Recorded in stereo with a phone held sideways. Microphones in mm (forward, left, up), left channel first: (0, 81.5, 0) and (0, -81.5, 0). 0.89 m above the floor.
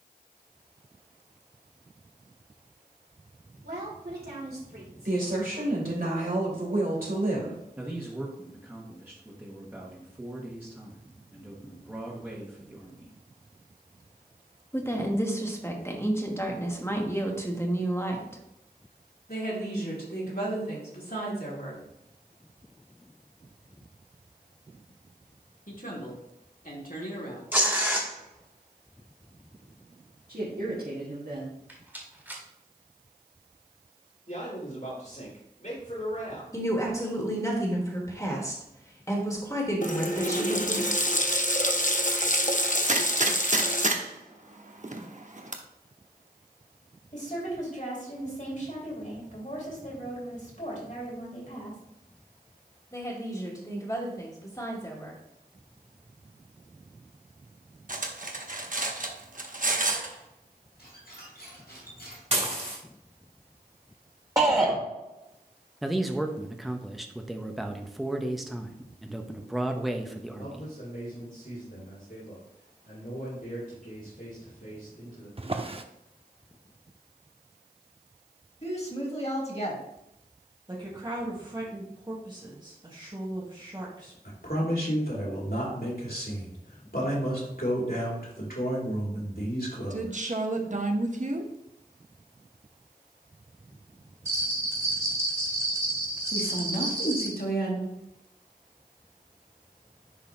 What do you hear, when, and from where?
3.6 s a woman speaking: 75° right (ahead or behind), 2.5 m
5.0 s a woman speaking: 65° right (ahead or behind), 3 m
7.8 s a man speaking: 10° right (ahead or behind), 1.2 m
14.7 s a woman speaking: 15° left (ahead or behind), 1.2 m
19.3 s a woman speaking: 75° left (ahead or behind), 2.5 m
25.7 s a man speaking: 60° left (ahead or behind), 2.0 m
27.5 s tearing paper: 10° right (ahead or behind), 1.1 m
30.3 s a man speaking: 70° right (ahead or behind), 1.6 m
31.7 s a rattle: 10° right (ahead or behind), 1.8 m
34.3 s a man speaking: 50° left (ahead or behind), 4 m
36.5 s a woman speaking: 20° left (ahead or behind), 1.3 m
39.8 s a running tap: 55° left (ahead or behind), 0.6 m
42.9 s a gunshot: 50° right (ahead or behind), 0.8 m
47.1 s a woman speaking: 50° left (ahead or behind), 3.5 m
52.9 s a woman speaking: 25° left (ahead or behind), 1.3 m
57.9 s cutlery clinking: 55° right (ahead or behind), 0.9 m
60.8 s a squeak: 85° left, 3.5 m
62.3 s dishes clattering: 45° right (ahead or behind), 2.5 m
64.4 s a shout: 20° right (ahead or behind), 1.0 m
65.8 s a man speaking: centre (ahead or behind), 0.7 m
70.4 s a man speaking: 65° left (ahead or behind), 3.5 m
75.4 s a drawer: 35° right (ahead or behind), 0.5 m
78.6 s a woman speaking: 40° left (ahead or behind), 1.7 m
80.7 s a woman speaking: 25° right (ahead or behind), 1.4 m
84.2 s a man speaking: 70° left (ahead or behind), 2.5 m
89.8 s a woman speaking: 50° right (ahead or behind), 0.9 m
94.2 s a bell: 20° right (ahead or behind), 1.5 m
96.3 s a woman speaking: 65° left (ahead or behind), 2.0 m